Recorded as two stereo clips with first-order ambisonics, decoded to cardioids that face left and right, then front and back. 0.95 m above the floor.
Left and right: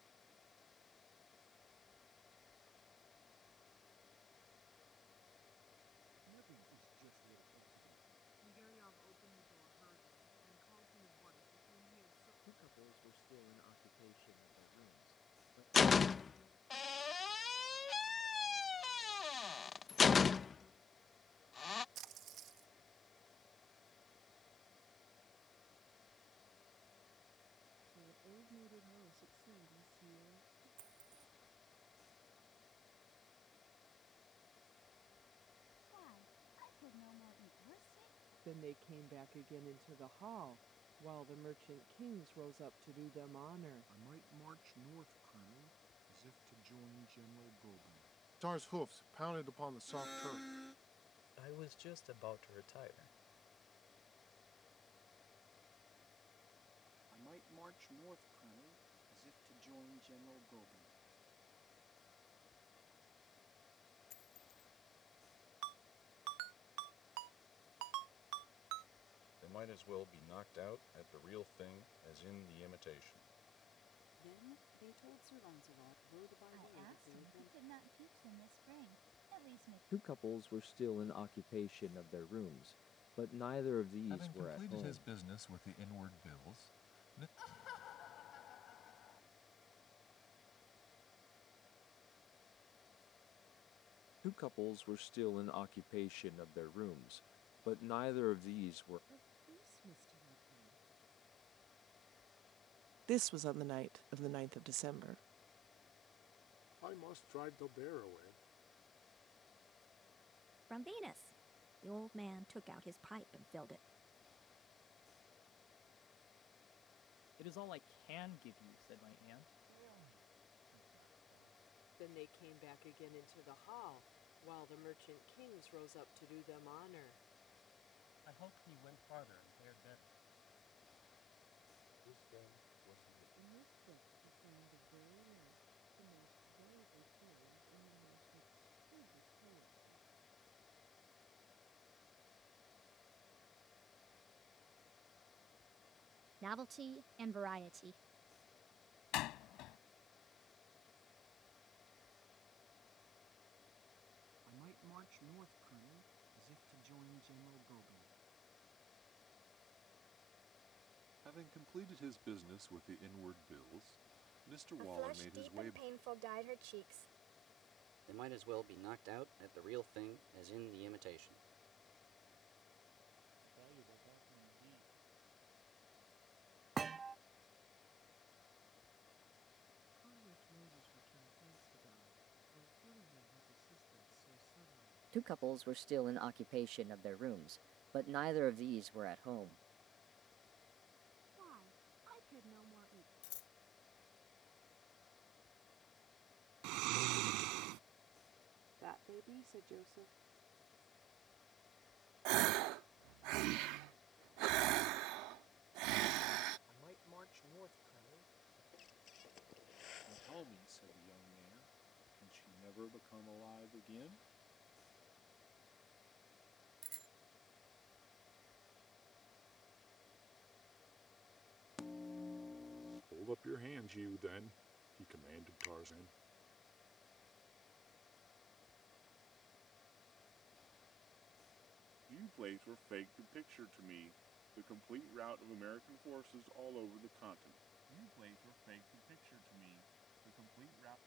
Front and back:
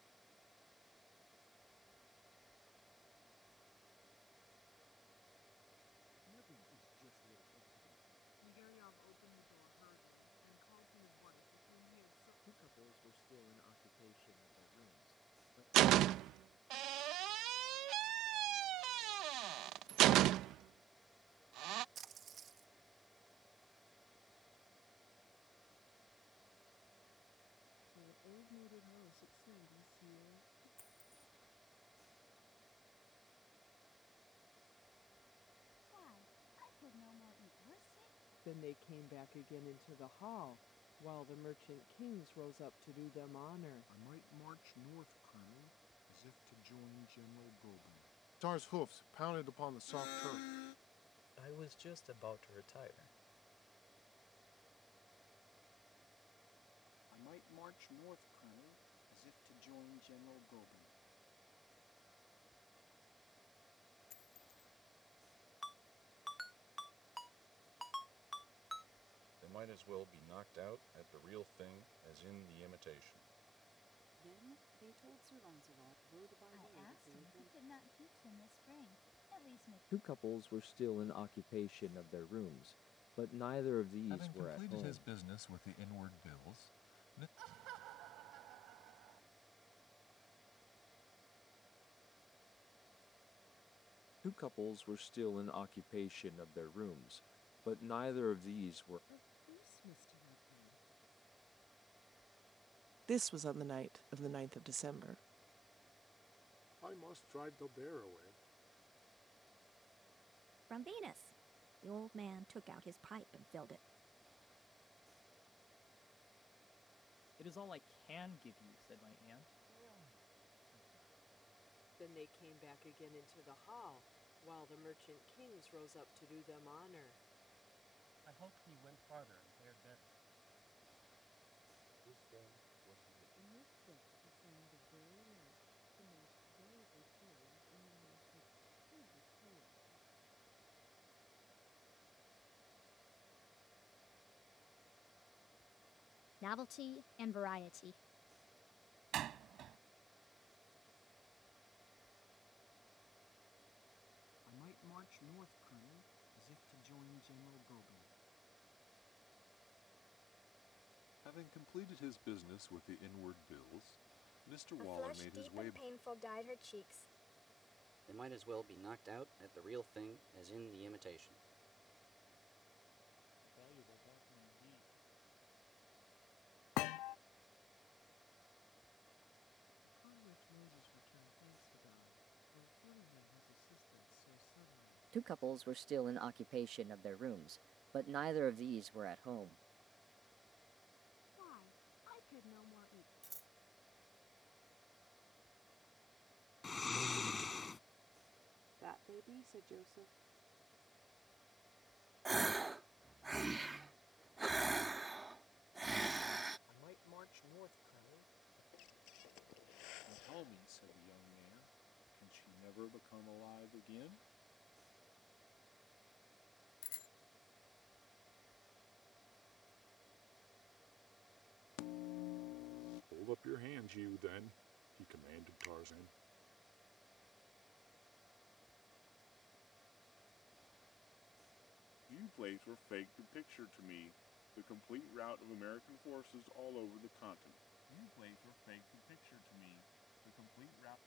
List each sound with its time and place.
6.3 s a man speaking: 90° right
8.4 s a woman speaking: 5° left
12.4 s a man speaking: 65° left
15.7 s a door slam: 155° left
21.9 s a splash: 130° right
27.9 s a woman speaking: 30° right
30.8 s a dropped coin: 85° right
35.9 s a woman speaking: 65° left
38.5 s a woman speaking: 40° right
43.9 s a man speaking: 30° right
48.4 s a man speaking: 5° right
49.9 s a blender: straight ahead
51.4 s a man speaking: 55° left
57.1 s a man speaking: 10° right
64.1 s a dropped coin: 50° left
65.6 s a ringtone: 95° right
69.4 s a man speaking: 135° left
74.2 s a woman speaking: 110° left
76.5 s a woman speaking: 80° right
79.9 s a man speaking: 40° left
84.1 s a man speaking: 30° left
87.4 s laughter: 140° left
94.2 s a man speaking: 70° left
99.1 s a woman speaking: 20° right
103.1 s a woman speaking: 120° right
106.8 s a man speaking: 90° left
110.7 s a woman speaking: 165° right
117.4 s a man speaking: 70° left
119.7 s a man speaking: 105° right
122.0 s a woman speaking: 80° left
128.3 s a man speaking: 115° left
132.0 s a man speaking: 110° left
133.4 s a woman speaking: 95° right
146.4 s a woman speaking: 35° right
149.1 s a door slam: 130° left
154.5 s a man speaking: 50° right
161.2 s a man speaking: 30° right
164.8 s a woman speaking: 85° right
168.1 s a man speaking: 110° right
173.4 s a man speaking: 55° right
176.8 s a thud: 20° right
179.8 s a woman speaking: straight ahead
185.1 s a man speaking: 130° right
191.4 s a woman speaking: 35° right
193.2 s scissors: 100° left
196.6 s snoring: 80° right
198.8 s a woman speaking: 125° right
202.2 s a gasp: 105° right
206.7 s a man speaking: 15° left
208.7 s breathing: 35° left
210.1 s a man speaking: 20° left
216.8 s a bicycle bell: 25° right
221.8 s a microwave: 10° left
223.1 s a man speaking: 170° right
225.6 s a finger snap: 105° left
232.1 s a man speaking: 40° right
237.9 s a man speaking: 35° right